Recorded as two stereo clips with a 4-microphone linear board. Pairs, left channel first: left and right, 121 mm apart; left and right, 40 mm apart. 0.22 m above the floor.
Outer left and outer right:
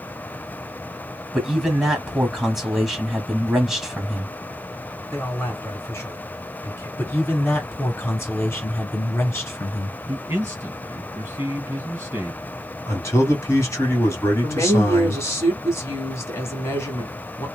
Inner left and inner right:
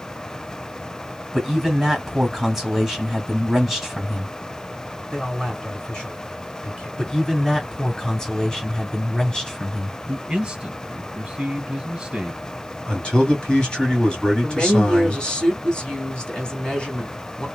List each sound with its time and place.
1.3 s a man speaking: 5° right (ahead or behind), 1.9 m
5.1 s a man speaking: 20° left (ahead or behind), 1.8 m
7.0 s a man speaking: 20° left (ahead or behind), 1.8 m
10.1 s a man speaking: 20° right (ahead or behind), 2 m
12.9 s a man speaking: 25° left (ahead or behind), 1.4 m
14.4 s a woman speaking: 25° left (ahead or behind), 1.7 m